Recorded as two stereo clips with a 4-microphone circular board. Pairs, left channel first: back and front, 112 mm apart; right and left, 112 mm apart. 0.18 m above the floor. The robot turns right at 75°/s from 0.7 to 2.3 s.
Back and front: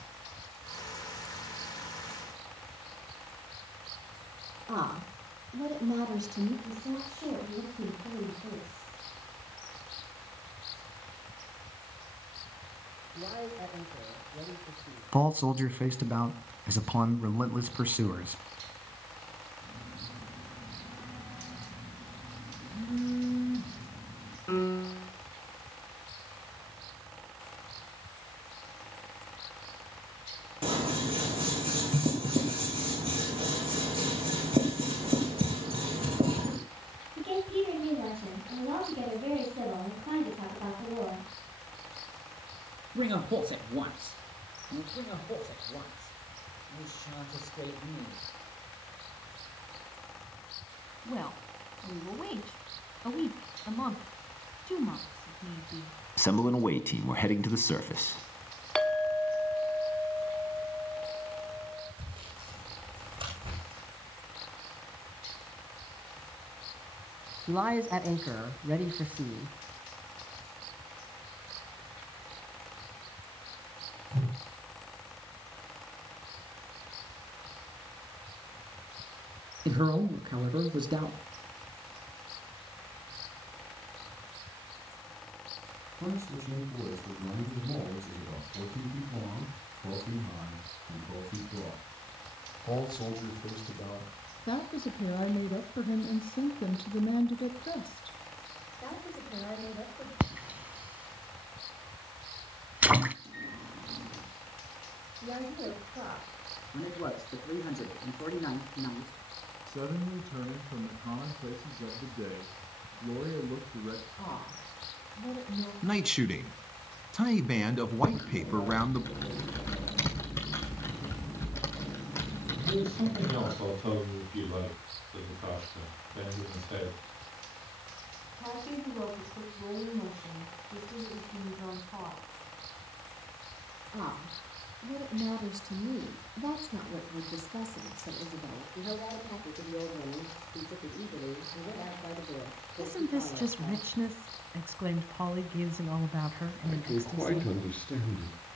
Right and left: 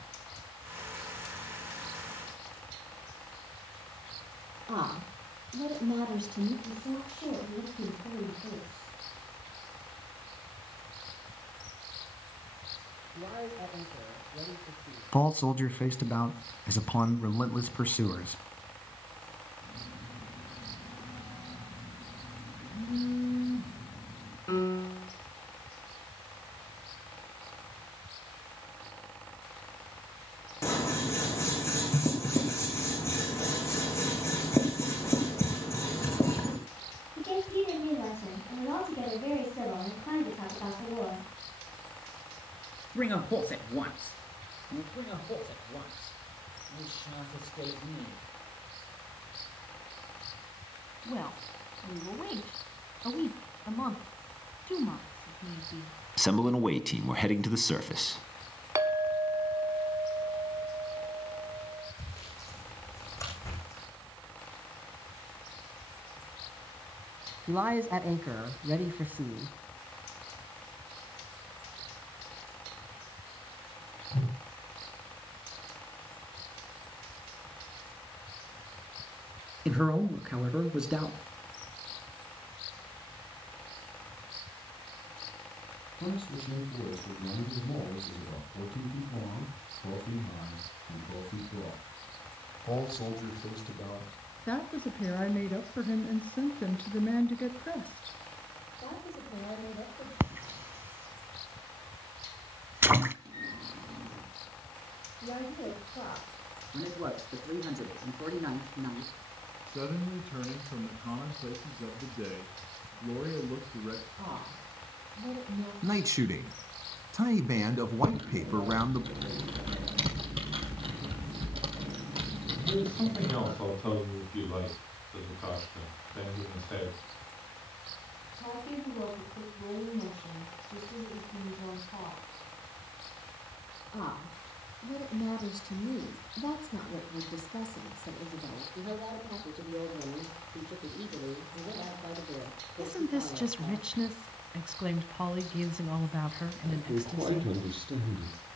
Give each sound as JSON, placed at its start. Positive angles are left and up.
{"t": 4.7, "sound": "a woman speaking", "azimuth_deg": 50, "distance_m": 4.0}
{"t": 6.7, "sound": "a woman speaking", "azimuth_deg": -50, "distance_m": 5.5}
{"t": 13.1, "sound": "a man speaking", "azimuth_deg": 45, "distance_m": 9.0}
{"t": 15.1, "sound": "a man speaking", "azimuth_deg": -45, "distance_m": 1.0}
{"t": 19.6, "sound": "a phone buzzing", "azimuth_deg": -70, "distance_m": 3.0}
{"t": 24.5, "sound": "a piano", "azimuth_deg": -130, "distance_m": 2.5}
{"t": 30.6, "sound": "scissors", "azimuth_deg": -25, "distance_m": 4.5}
{"t": 37.2, "sound": "a woman speaking", "azimuth_deg": -25, "distance_m": 6.0}
{"t": 43.0, "sound": "a man speaking", "azimuth_deg": -20, "distance_m": 2.5}
{"t": 44.9, "sound": "a man speaking", "azimuth_deg": -130, "distance_m": 5.0}
{"t": 51.0, "sound": "a woman speaking", "azimuth_deg": -125, "distance_m": 1.6}
{"t": 56.2, "sound": "a man speaking", "azimuth_deg": 180, "distance_m": 1.0}
{"t": 58.8, "sound": "a clink", "azimuth_deg": 105, "distance_m": 0.8}
{"t": 62.0, "sound": "sawing", "azimuth_deg": -30, "distance_m": 8.5}
{"t": 67.5, "sound": "a man speaking", "azimuth_deg": 50, "distance_m": 1.0}
{"t": 74.1, "sound": "a whoosh", "azimuth_deg": -55, "distance_m": 8.5}
{"t": 79.7, "sound": "a man speaking", "azimuth_deg": 10, "distance_m": 2.0}
{"t": 86.0, "sound": "a man speaking", "azimuth_deg": -60, "distance_m": 6.5}
{"t": 92.6, "sound": "a man speaking", "azimuth_deg": -135, "distance_m": 6.0}
{"t": 94.5, "sound": "a woman speaking", "azimuth_deg": -165, "distance_m": 2.0}
{"t": 98.8, "sound": "a woman speaking", "azimuth_deg": -100, "distance_m": 7.0}
{"t": 100.2, "sound": "a splash", "azimuth_deg": 55, "distance_m": 0.5}
{"t": 103.2, "sound": "a microwave", "azimuth_deg": 40, "distance_m": 4.0}
{"t": 105.2, "sound": "a woman speaking", "azimuth_deg": -45, "distance_m": 10.0}
{"t": 106.7, "sound": "a man speaking", "azimuth_deg": 140, "distance_m": 2.5}
{"t": 109.7, "sound": "a man speaking", "azimuth_deg": 20, "distance_m": 1.6}
{"t": 114.2, "sound": "a woman speaking", "azimuth_deg": 125, "distance_m": 4.5}
{"t": 115.8, "sound": "a man speaking", "azimuth_deg": 80, "distance_m": 1.2}
{"t": 118.0, "sound": "typing on a keyboard", "azimuth_deg": 115, "distance_m": 2.5}
{"t": 122.5, "sound": "a man speaking", "azimuth_deg": -10, "distance_m": 10.0}
{"t": 128.4, "sound": "a woman speaking", "azimuth_deg": -75, "distance_m": 7.0}
{"t": 133.9, "sound": "a woman speaking", "azimuth_deg": -45, "distance_m": 3.0}
{"t": 138.8, "sound": "a woman speaking", "azimuth_deg": 130, "distance_m": 3.5}
{"t": 142.8, "sound": "a woman speaking", "azimuth_deg": 25, "distance_m": 1.0}
{"t": 146.6, "sound": "a man speaking", "azimuth_deg": 105, "distance_m": 3.0}